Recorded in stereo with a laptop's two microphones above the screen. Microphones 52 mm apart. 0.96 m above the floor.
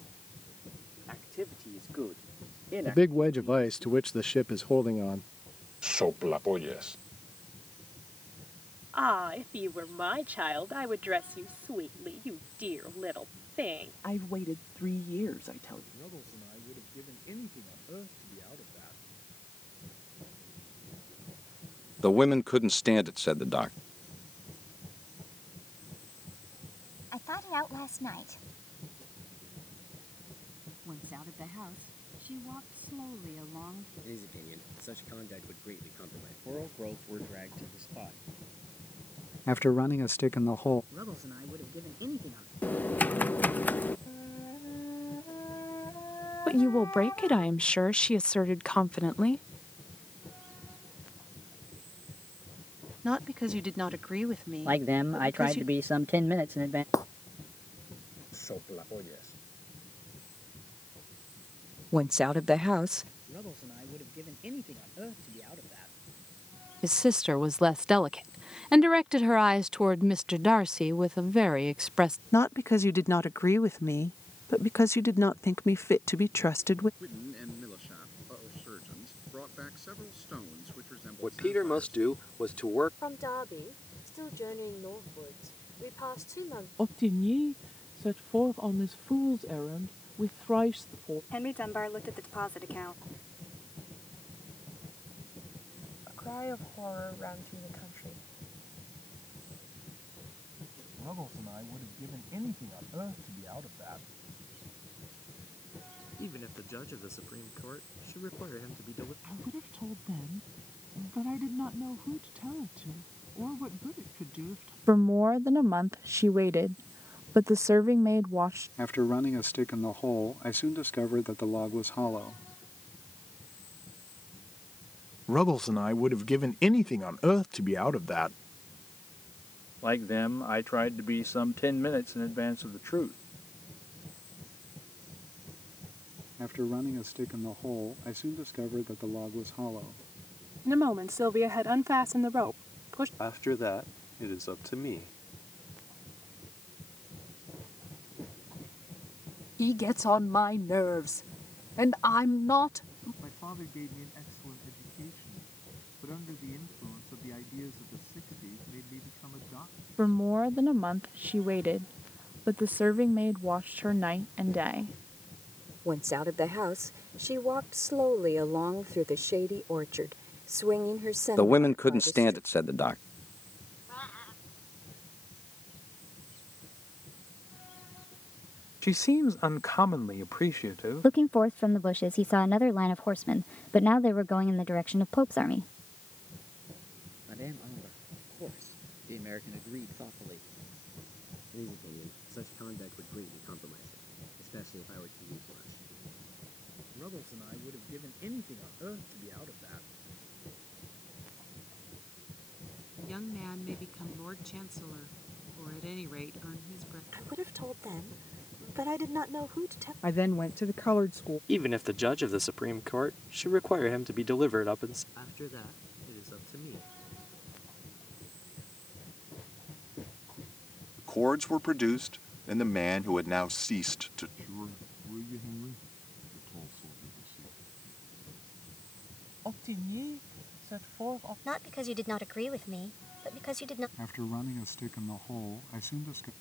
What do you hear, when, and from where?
1.1 s a man speaking: centre (ahead or behind); by 3.9 s 60° right (ahead or behind)
2.9 s a man speaking: 10° left (ahead or behind)
5.8 s a man speaking: 15° right (ahead or behind)
8.9 s a woman speaking: 30° right (ahead or behind)
14.0 s a woman speaking: 50° left (ahead or behind)
15.9 s a man speaking: 85° left
22.0 s a man speaking: centre (ahead or behind)
27.1 s a woman speaking: 70° left (ahead or behind)
30.9 s a woman speaking: 30° right (ahead or behind)
34.0 s a man speaking: 45° left (ahead or behind)
36.5 s a man speaking: 20° right (ahead or behind)
39.5 s a man speaking: 45° left (ahead or behind)
40.9 s a man speaking: 90° right
42.6 s typing on a keyboard: 35° left (ahead or behind)
44.1 s a flute: 85° left
46.5 s a woman speaking: 20° left (ahead or behind)
53.0 s a woman speaking: 15° right (ahead or behind)
54.6 s a man speaking: 45° right (ahead or behind)
56.9 s breaking glass: 85° left
58.3 s a man speaking: 65° left (ahead or behind)
61.9 s a woman speaking: 10° right (ahead or behind)
63.3 s a man speaking: 20° right (ahead or behind)
66.8 s a woman speaking: 15° right (ahead or behind)
72.3 s a woman speaking: 55° left (ahead or behind)
77.0 s a man speaking: 5° right (ahead or behind)
81.2 s a man speaking: 25° left (ahead or behind)
83.0 s a woman speaking: 80° left
86.8 s a woman speaking: 5° right (ahead or behind)
91.3 s a woman speaking: 30° left (ahead or behind)
96.1 s a woman speaking: 55° left (ahead or behind)
101.0 s a man speaking: 80° right
106.2 s a man speaking: 60° left (ahead or behind)
109.2 s a woman speaking: 25° right (ahead or behind)
114.9 s a woman speaking: 65° right (ahead or behind)
118.8 s a man speaking: 40° left (ahead or behind)
125.3 s a man speaking: 10° left (ahead or behind)
129.8 s a man speaking: 55° left (ahead or behind)
136.4 s a man speaking: 50° right (ahead or behind)
140.7 s a woman speaking: 70° right (ahead or behind)
143.2 s a man speaking: 80° left
149.6 s a woman speaking: 75° left (ahead or behind)
153.2 s a man speaking: 50° left (ahead or behind)
160.0 s a woman speaking: 35° right (ahead or behind)
165.8 s a woman speaking: 65° right (ahead or behind)
171.4 s a man speaking: 50° left (ahead or behind)
173.9 s a cat meowing: 25° left (ahead or behind)
178.8 s a man speaking: 70° left (ahead or behind)
181.0 s a woman speaking: 30° left (ahead or behind)
187.3 s a man speaking: 65° right (ahead or behind)
191.5 s a man speaking: 85° left
196.9 s a man speaking: 50° right (ahead or behind)
203.0 s a woman speaking: 5° left (ahead or behind)
207.1 s a woman speaking: 60° right (ahead or behind)
210.0 s a woman speaking: 45° left (ahead or behind)
211.5 s a man speaking: centre (ahead or behind)
215.2 s a man speaking: 65° left (ahead or behind)
221.0 s a man speaking: 10° left (ahead or behind)
224.4 s a man speaking: 30° right (ahead or behind)
229.4 s a woman speaking: 75° right (ahead or behind)
231.4 s a woman speaking: 10° left (ahead or behind)
234.0 s a man speaking: 50° left (ahead or behind)